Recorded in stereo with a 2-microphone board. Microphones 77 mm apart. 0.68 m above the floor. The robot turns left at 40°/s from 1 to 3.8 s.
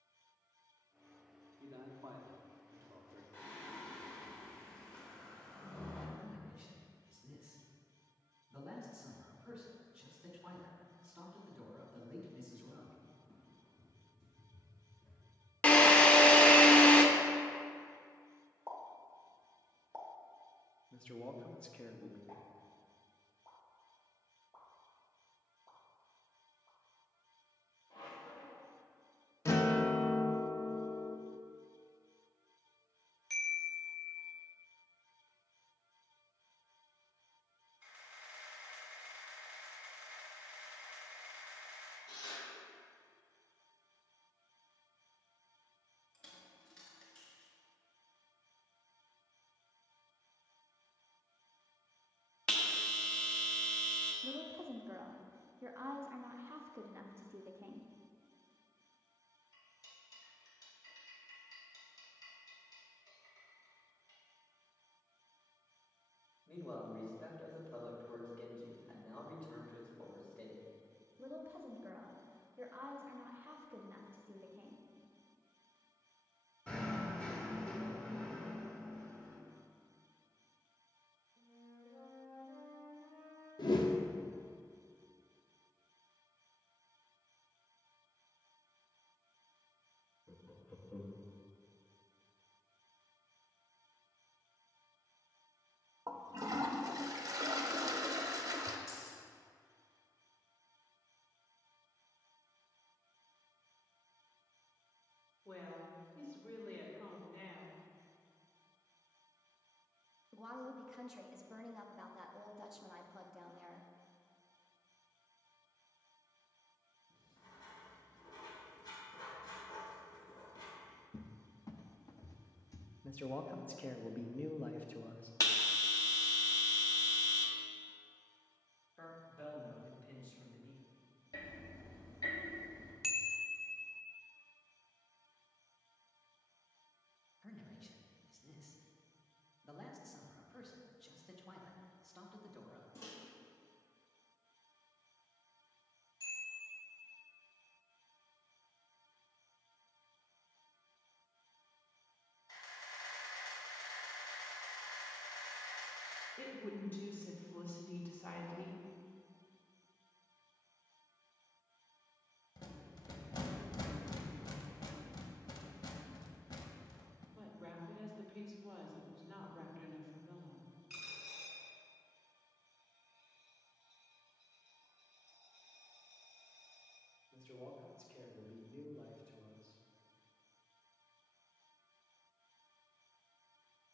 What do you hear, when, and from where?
1.6 s a man speaking: 80° right, 1.0 m; by 3.2 s 145° right, 1.0 m
3.3 s singing: 35° left (ahead or behind), 1.8 m; by 6.1 s 15° left (ahead or behind), 1.8 m
6.2 s a man speaking: 15° right (ahead or behind), 3 m
12.8 s a cupboard door: 70° left (ahead or behind), 1.8 m
15.6 s a drill: 20° left (ahead or behind), 0.7 m
18.7 s a pop: 30° right (ahead or behind), 1.0 m
20.9 s a man speaking: 15° left (ahead or behind), 0.7 m
22.3 s a pop: 45° left (ahead or behind), 2.5 m
27.9 s a squeak: 65° left (ahead or behind), 1.5 m
29.4 s a guitar: 40° left (ahead or behind), 0.8 m
33.3 s a chime: centre (ahead or behind), 1.3 m
37.8 s a camera shutter: 20° right (ahead or behind), 2 m
42.1 s tearing paper: 70° left (ahead or behind), 1.8 m
46.1 s a dropped coin: 10° left (ahead or behind), 1.9 m
52.5 s a bell: 10° left (ahead or behind), 1.0 m
54.2 s a woman speaking: 35° right (ahead or behind), 0.6 m
59.5 s cutlery clinking: 65° left (ahead or behind), 2.5 m
66.5 s a man speaking: 20° left (ahead or behind), 2 m
71.2 s a woman speaking: 30° right (ahead or behind), 0.9 m
76.7 s knocking: 20° left (ahead or behind), 1.2 m
81.4 s a flute: 80° left, 3 m
83.6 s a whoosh: 70° left (ahead or behind), 0.6 m
90.3 s laughter: 20° left (ahead or behind), 0.7 m
96.1 s a toilet flushing: 50° right (ahead or behind), 0.7 m
98.9 s keys jangling: 40° left (ahead or behind), 1.4 m
105.5 s a woman speaking: 25° left (ahead or behind), 1.7 m
110.3 s a woman speaking: 5° right (ahead or behind), 0.6 m
117.1 s writing: 75° left (ahead or behind), 2.5 m
121.1 s a cupboard door: 45° left (ahead or behind), 0.5 m
123.0 s a man speaking: 25° left (ahead or behind), 0.5 m
125.4 s a bell: 50° left (ahead or behind), 0.8 m
129.0 s a man speaking: 25° left (ahead or behind), 1.6 m
131.3 s ticking: 75° left (ahead or behind), 2.0 m
133.0 s a chime: 5° right (ahead or behind), 0.6 m
137.4 s a man speaking: centre (ahead or behind), 1.0 m
142.9 s a microwave: 40° left (ahead or behind), 1.9 m
146.2 s a chime: 65° left (ahead or behind), 3 m
152.5 s a camera shutter: 65° left (ahead or behind), 1.8 m
156.4 s a woman speaking: 25° left (ahead or behind), 1.3 m
162.6 s a rattle: 65° left (ahead or behind), 0.8 m
167.3 s a woman speaking: 5° right (ahead or behind), 1.8 m
170.9 s a dropped coin: 10° right (ahead or behind), 3 m
177.3 s a man speaking: 20° left (ahead or behind), 2 m